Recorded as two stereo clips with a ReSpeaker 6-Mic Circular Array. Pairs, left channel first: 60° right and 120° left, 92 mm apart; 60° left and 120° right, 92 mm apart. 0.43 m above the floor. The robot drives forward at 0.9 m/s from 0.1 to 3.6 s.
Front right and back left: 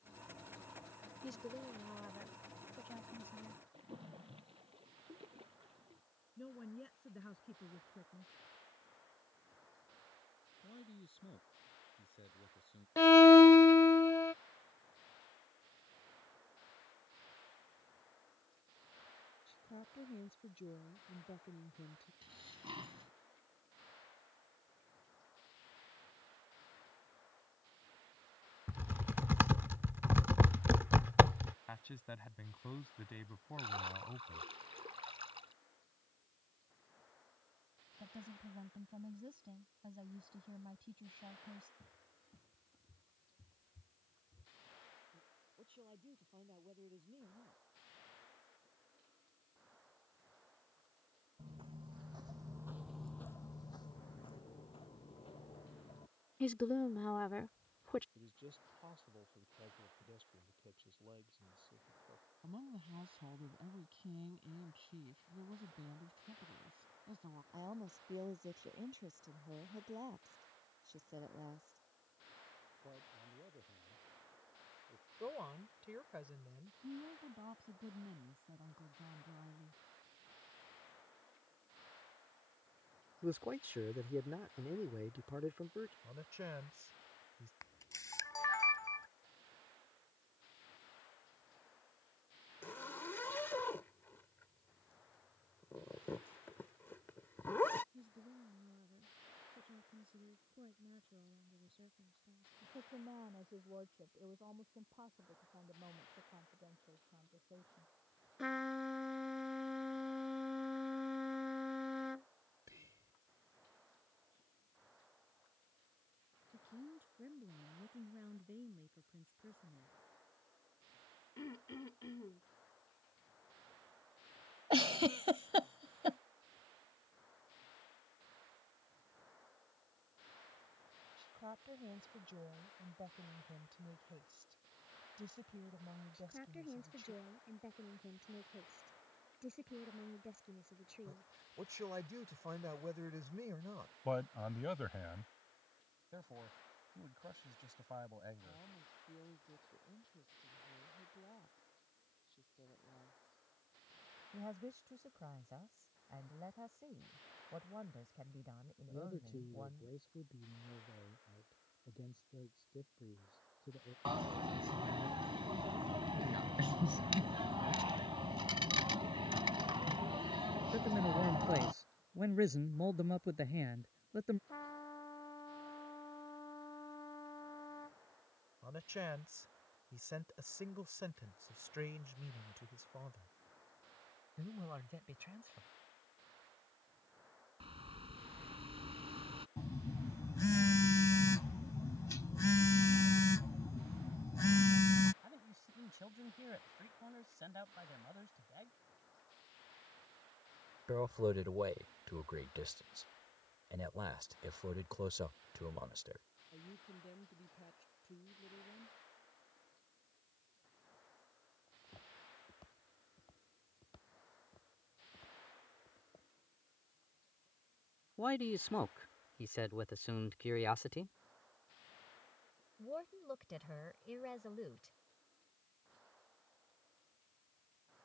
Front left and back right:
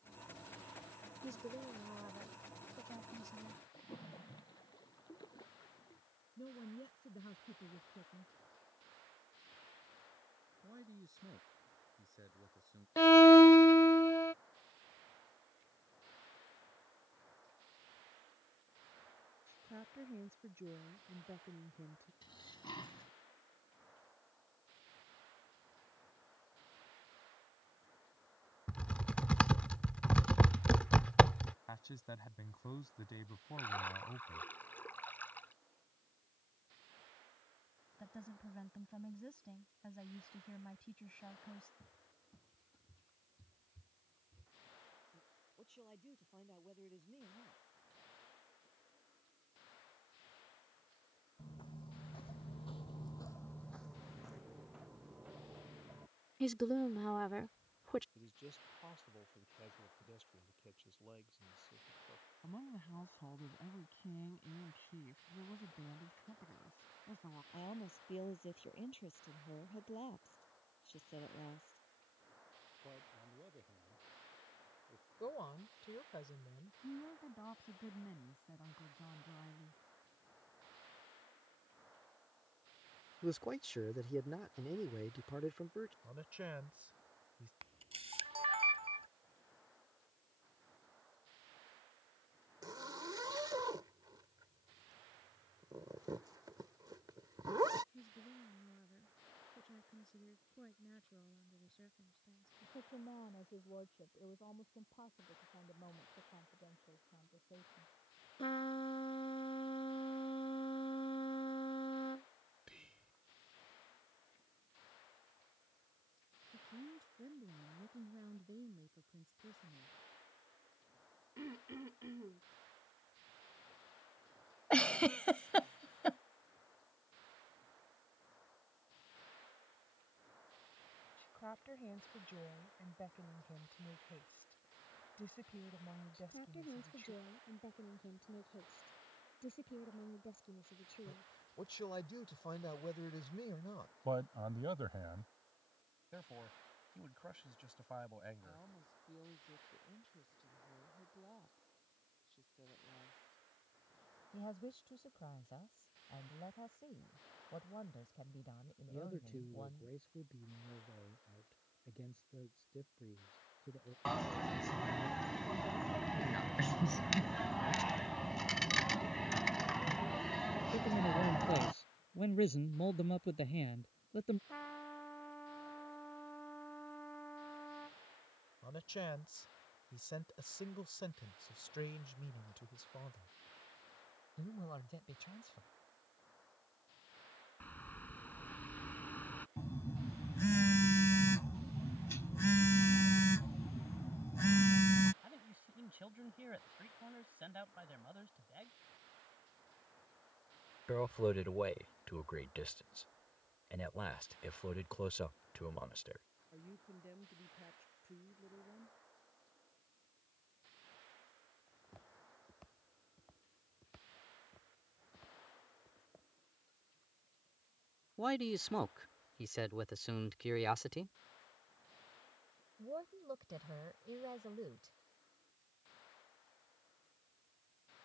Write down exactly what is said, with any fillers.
He's believing in all of it. Such happiness in it. No one yet, said the housekeeper with quickness. Why do you smoke? He said with assumed. Clapped her hands for joy and beckoning him to. Hatches that had been closed the day before were now open. That doesn't prevent them from existing, as I used to hear my teacher shout hastily. What shall I do to find out whether it is me or not? His gloom, however, which it is just possible for the casual pedestrian to catch his legs in the thick of purple. Among the household of every king and chief, there was a band of troubadours, as there were. I almost feel as if your interest in her had lapsed, she said at last. But on the other hand, if go on to your cousin then. He adopts a good many, said Uncle John dryly. He was quite sure that he had not in any way departed from virtue. On a chance. He... His gloom, however, which I considered quite natural under the circumstances. For such a man as his lordship, it was almost impossible to find a moment for confidential conversation. He seemed trembling and looking round vainly for Prince Percinet. She clapped her hands for joy and beckoning him to make haste, disappeared among the duskiness clapped her hands of the for tree. joy and beckoning him to make haste, disappeared among the duskiness of the tree. What shall I do to find out whether it is me or not? But on the other hand, therefore, he would crush his justifiable anger. I almost feel as if your interest in her had lapsed, she said at last. He has wished to surprise us, and let us see what wonders can be done in the only other two one. Were gracefully beating their way out against the stiff breeze to the open. Put them in a warm place. When risen, mold them up with the hand. Let them. On a chance, he sent a single sentence of strange meaning to his father. To whom will our debt be transferred? Haven't you seen children here at street corners sent out by their mothers to beg? The arrow floated away to a great distance, and at last it floated close up to a monastery. Are you condemned to be taxed too, little one? Why do you smoke? He said with assumed curiosity. Wharton looked at her, irresolute.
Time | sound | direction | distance
1.2 | a woman speaking | 145° right | ?
3.7 | a splash | 105° left | ?
6.4 | a woman speaking | 20° left | ?
10.6 | a man speaking | 65° right | ?
13.0 | a violin | straight ahead | ?
19.5 | a woman speaking | 55° right | ?
22.2 | dishes clattering | 95° left | ?
28.7 | typing on a keyboard | 120° left | ?
31.7 | a man speaking | 10° left | ?
33.6 | a splash | 130° left | ?
38.0 | a woman speaking | 140° left | ?
41.8 | a cupboard door | 10° right | ?
45.1 | a man speaking | 145° left | ?
51.4 | footsteps | 95° left | ?
56.4 | a woman speaking | 20° right | ?
58.1 | a man speaking | 155° left | ?
62.4 | a woman speaking | 130° left | ?
67.5 | a woman speaking | 70° left | ?
72.8 | a man speaking | 165° left | ?
75.2 | a woman speaking | 50° left | ?
76.8 | a woman speaking | 130° left | ?
83.2 | a man speaking | 140° left | ?
86.0 | a man speaking | 170° left | ?
87.6 | a camera shutter | 115° right | ?
92.6 | a zipper | 115° right | ?
97.9 | a woman speaking | 145° left | ?
102.6 | a woman speaking | 80° left | ?
108.4 | a trumpet | 35° left | ?
112.7 | whispering | 160° left | ?
116.5 | a woman speaking | 170° right | ?
121.4 | throat clearing | 85° right | ?
124.7 | a giggle | 135° left | ?
131.2 | a woman speaking | 130° left | ?
136.1 | a woman speaking | 35° left | ?
141.1 | a man speaking | 75° left | ?
144.1 | a man speaking | 150° right | ?
146.1 | a man speaking | 160° left | ?
148.4 | a woman speaking | 25° right | ?
154.3 | a woman speaking | 70° left | ?
158.9 | a man speaking | 20° right | ?
164.1 | a dropped coin | 145° left | ?
170.7 | a man speaking | 65° left | ?
174.5 | a trumpet | 15° right | ?
178.6 | a man speaking | 65° left | ?
184.4 | a man speaking | 55° left | ?
187.6 | a bird | 130° left | ?
189.6 | a phone buzzing | 5° right | ?
195.2 | a man speaking | 170° left | ?
200.9 | a man speaking | 135° left | ?
206.5 | a woman speaking | 55° right | ?
211.7 | footsteps | 25° right | ?
218.2 | a man speaking | 40° right | ?
222.8 | a woman speaking | 150° right | ?